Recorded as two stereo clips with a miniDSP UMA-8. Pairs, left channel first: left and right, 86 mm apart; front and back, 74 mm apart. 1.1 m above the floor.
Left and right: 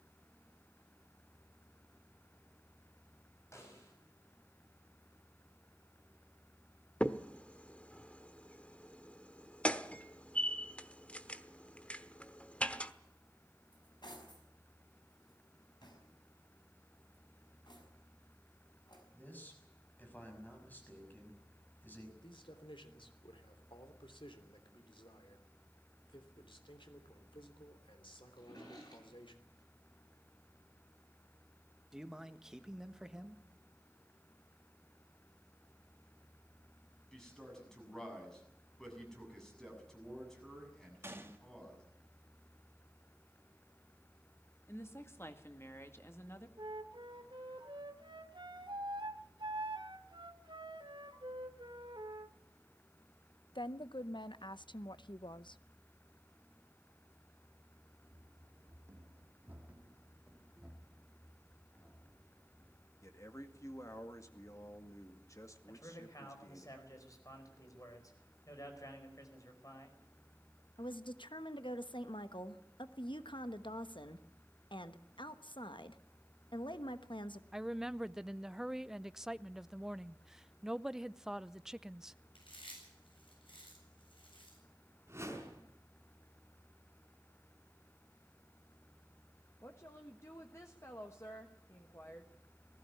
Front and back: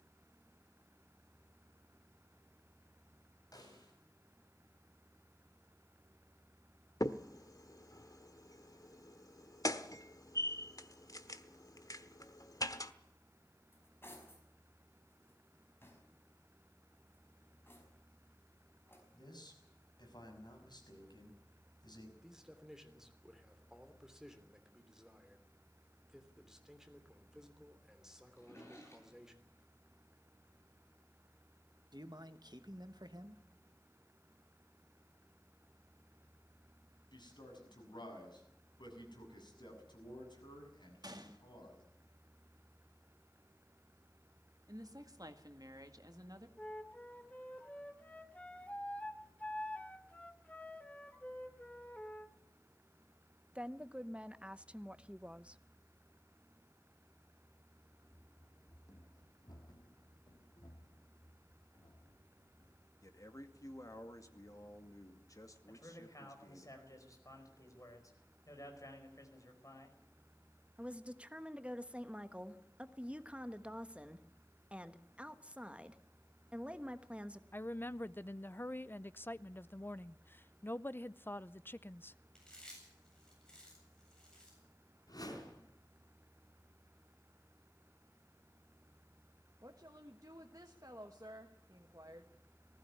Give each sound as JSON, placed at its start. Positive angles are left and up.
{"t": 3.5, "sound": "a snare drum", "azimuth_deg": 35, "distance_m": 7.5}
{"t": 7.0, "sound": "a crack", "azimuth_deg": 20, "distance_m": 1.0}
{"t": 13.7, "sound": "cutlery clinking", "azimuth_deg": 60, "distance_m": 5.5}
{"t": 19.1, "sound": "a man speaking", "azimuth_deg": 20, "distance_m": 6.0}
{"t": 22.2, "sound": "a man speaking", "azimuth_deg": 95, "distance_m": 3.0}
{"t": 28.4, "sound": "a drawer", "azimuth_deg": 55, "distance_m": 9.5}
{"t": 31.9, "sound": "a man speaking", "azimuth_deg": -175, "distance_m": 1.6}
{"t": 37.1, "sound": "a man speaking", "azimuth_deg": 5, "distance_m": 7.5}
{"t": 41.0, "sound": "a gunshot", "azimuth_deg": -150, "distance_m": 1.7}
{"t": 44.7, "sound": "a woman speaking", "azimuth_deg": 150, "distance_m": 2.0}
{"t": 46.6, "sound": "a flute", "azimuth_deg": -70, "distance_m": 1.8}
{"t": 53.5, "sound": "a woman speaking", "azimuth_deg": 105, "distance_m": 0.7}
{"t": 58.1, "sound": "running footsteps", "azimuth_deg": -60, "distance_m": 2.5}
{"t": 63.0, "sound": "a man speaking", "azimuth_deg": 40, "distance_m": 2.0}
{"t": 65.7, "sound": "a man speaking", "azimuth_deg": 40, "distance_m": 5.0}
{"t": 70.8, "sound": "a woman speaking", "azimuth_deg": 105, "distance_m": 1.1}
{"t": 77.5, "sound": "a woman speaking", "azimuth_deg": -15, "distance_m": 0.5}
{"t": 82.3, "sound": "chewing", "azimuth_deg": 80, "distance_m": 8.0}
{"t": 85.1, "sound": "a whoosh", "azimuth_deg": -30, "distance_m": 5.0}
{"t": 89.6, "sound": "a woman speaking", "azimuth_deg": 145, "distance_m": 1.4}